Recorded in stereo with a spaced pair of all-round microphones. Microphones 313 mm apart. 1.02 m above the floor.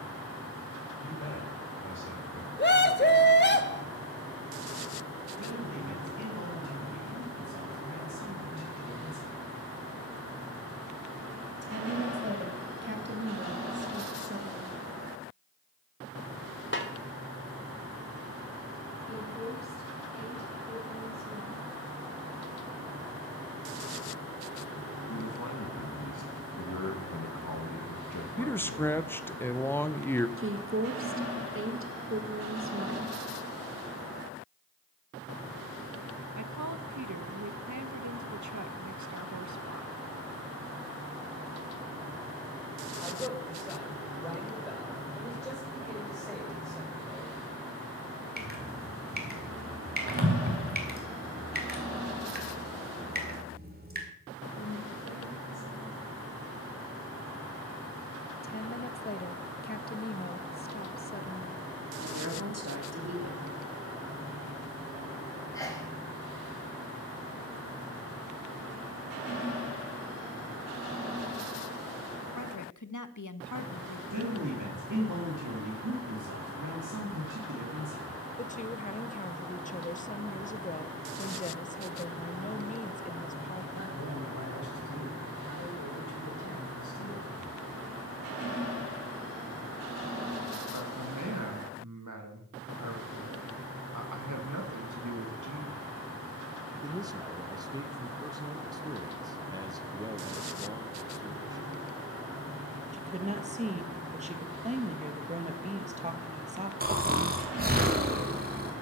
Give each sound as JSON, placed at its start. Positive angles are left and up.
{"t": 1.0, "sound": "a man speaking", "side_deg": 40, "distance_m": 5.0}
{"t": 2.6, "sound": "a scream", "side_deg": 35, "distance_m": 1.0}
{"t": 5.4, "sound": "a man speaking", "side_deg": -65, "distance_m": 6.0}
{"t": 11.6, "sound": "a woman speaking", "side_deg": -35, "distance_m": 1.9}
{"t": 16.7, "sound": "a snare drum", "side_deg": 35, "distance_m": 1.5}
{"t": 19.1, "sound": "a woman speaking", "side_deg": -20, "distance_m": 7.5}
{"t": 25.1, "sound": "a man speaking", "side_deg": 70, "distance_m": 1.6}
{"t": 28.4, "sound": "a man speaking", "side_deg": 5, "distance_m": 0.5}
{"t": 30.4, "sound": "a woman speaking", "side_deg": -40, "distance_m": 1.3}
{"t": 36.4, "sound": "a woman speaking", "side_deg": -65, "distance_m": 0.9}
{"t": 43.0, "sound": "a man speaking", "side_deg": 5, "distance_m": 6.5}
{"t": 48.4, "sound": "dripping", "side_deg": -30, "distance_m": 2.0}
{"t": 54.5, "sound": "a woman speaking", "side_deg": 75, "distance_m": 5.0}
{"t": 58.4, "sound": "a woman speaking", "side_deg": 30, "distance_m": 0.7}
{"t": 62.0, "sound": "a woman speaking", "side_deg": -55, "distance_m": 2.5}
{"t": 65.5, "sound": "a sneeze", "side_deg": 10, "distance_m": 1.3}
{"t": 72.3, "sound": "a woman speaking", "side_deg": 70, "distance_m": 0.9}
{"t": 74.1, "sound": "a man speaking", "side_deg": -70, "distance_m": 1.8}
{"t": 78.4, "sound": "a woman speaking", "side_deg": 25, "distance_m": 0.6}
{"t": 83.7, "sound": "a man speaking", "side_deg": 75, "distance_m": 5.5}
{"t": 90.7, "sound": "a man speaking", "side_deg": -70, "distance_m": 1.5}
{"t": 96.8, "sound": "a man speaking", "side_deg": -10, "distance_m": 0.8}
{"t": 102.9, "sound": "a woman speaking", "side_deg": -20, "distance_m": 1.2}
{"t": 106.8, "sound": "snoring", "side_deg": -30, "distance_m": 1.4}